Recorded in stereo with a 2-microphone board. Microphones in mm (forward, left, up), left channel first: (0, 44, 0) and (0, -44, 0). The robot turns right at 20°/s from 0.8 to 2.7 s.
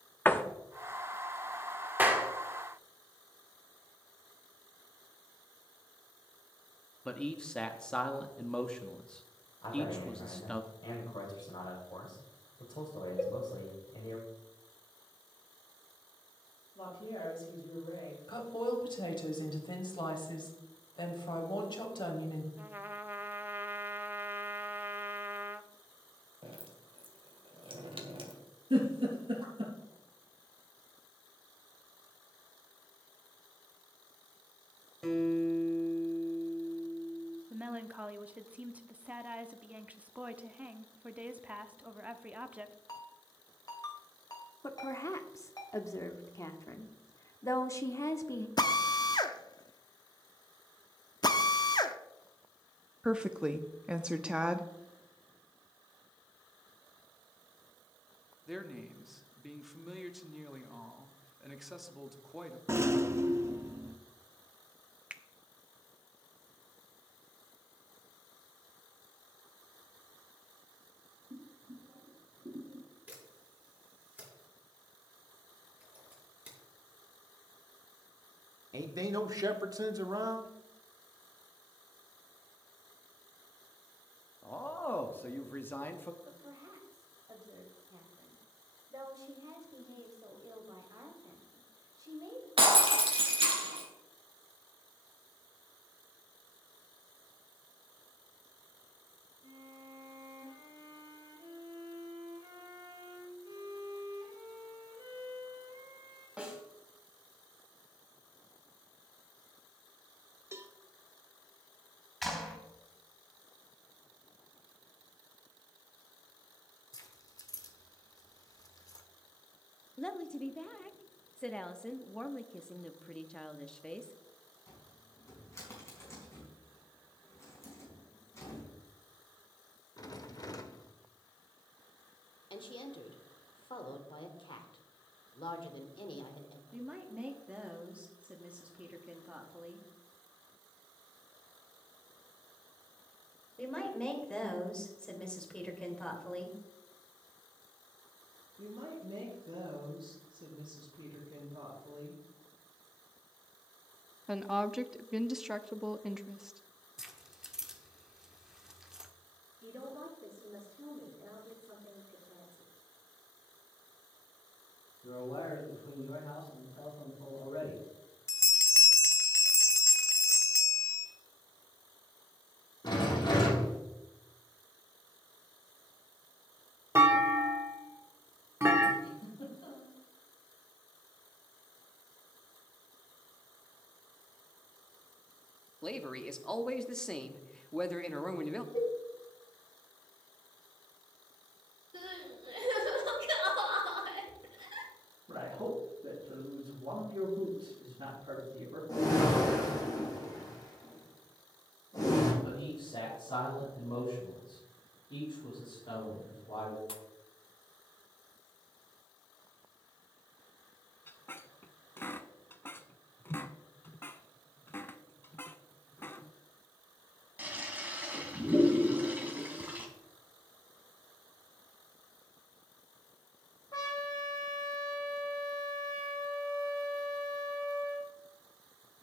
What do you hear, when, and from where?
0.2 s a door slam: 20° left (ahead or behind), 0.8 m
2.0 s a clap: 20° right (ahead or behind), 1.7 m; by 2.3 s 25° right (ahead or behind), 1.7 m
7.0 s a man speaking: 10° left (ahead or behind), 0.8 m
9.6 s a man speaking: 70° left (ahead or behind), 3 m
13.2 s a cowbell: 10° left (ahead or behind), 2.0 m
16.8 s a woman speaking: 70° left (ahead or behind), 3 m
18.3 s a woman speaking: 55° left (ahead or behind), 2.5 m
22.6 s a trumpet: 25° right (ahead or behind), 0.5 m
26.4 s dripping: 75° right (ahead or behind), 2 m
28.7 s a giggle: 70° right (ahead or behind), 4.5 m
35.0 s a guitar: 5° left (ahead or behind), 1.9 m
37.5 s a woman speaking: 15° right (ahead or behind), 0.8 m
42.9 s a ringtone: 45° left (ahead or behind), 2 m
44.6 s a woman speaking: 35° left (ahead or behind), 1.1 m
48.6 s a drill: 50° left (ahead or behind), 0.7 m
53.0 s a woman speaking: 10° right (ahead or behind), 0.6 m
58.5 s a man speaking: centre (ahead or behind), 1.1 m
62.7 s a rattle: 30° right (ahead or behind), 0.6 m
65.1 s a finger snap: 15° right (ahead or behind), 0.7 m
71.3 s boiling: 75° right (ahead or behind), 3 m
73.1 s a camera shutter: 20° right (ahead or behind), 5 m
78.7 s a man speaking: 40° right (ahead or behind), 1.1 m
84.4 s a man speaking: 25° left (ahead or behind), 1.1 m
86.2 s a woman speaking: 45° right (ahead or behind), 2.5 m
92.6 s breaking glass: 85° right, 3 m
99.4 s a violin: 70° right (ahead or behind), 4.5 m
106.4 s a snare drum: 15° right (ahead or behind), 3 m
110.5 s a cowbell: 30° right (ahead or behind), 1.0 m
112.2 s a clap: centre (ahead or behind), 4 m
116.9 s keys jangling: 40° left (ahead or behind), 1.3 m
120.0 s a woman speaking: 10° left (ahead or behind), 0.8 m
124.7 s a cupboard door: 35° left (ahead or behind), 4.5 m
130.0 s a rattle: 45° left (ahead or behind), 0.9 m
132.5 s a woman speaking: 65° left (ahead or behind), 1.7 m
136.7 s a woman speaking: 15° right (ahead or behind), 1.3 m
143.6 s a woman speaking: 10° left (ahead or behind), 2.5 m
148.6 s a woman speaking: 65° right (ahead or behind), 6 m
154.3 s a woman speaking: 5° right (ahead or behind), 0.6 m
157.0 s keys jangling: 5° right (ahead or behind), 1.1 m
159.6 s a woman speaking: 30° right (ahead or behind), 6.5 m
165.0 s a man speaking: 80° left, 6.5 m
168.3 s a bell: 30° left (ahead or behind), 0.9 m
172.8 s a rattle: 55° left (ahead or behind), 5 m
176.9 s a clunk: 30° right (ahead or behind), 2 m
179.0 s a giggle: 75° left (ahead or behind), 4.5 m
185.8 s a man speaking: 10° left (ahead or behind), 1.0 m
188.7 s a cowbell: 60° left (ahead or behind), 1.4 m
191.9 s crying: 65° right (ahead or behind), 6.5 m
195.3 s a man speaking: 80° right, 5.5 m
198.9 s a whoosh: 45° left (ahead or behind), 5 m
202.4 s a man speaking: 60° left (ahead or behind), 6.5 m
206.9 s a pop: 80° left, 0.8 m
211.1 s a squeak: 25° left (ahead or behind), 0.6 m
217.4 s a toilet flushing: 20° right (ahead or behind), 1.9 m
223.7 s a trumpet: 45° left (ahead or behind), 3 m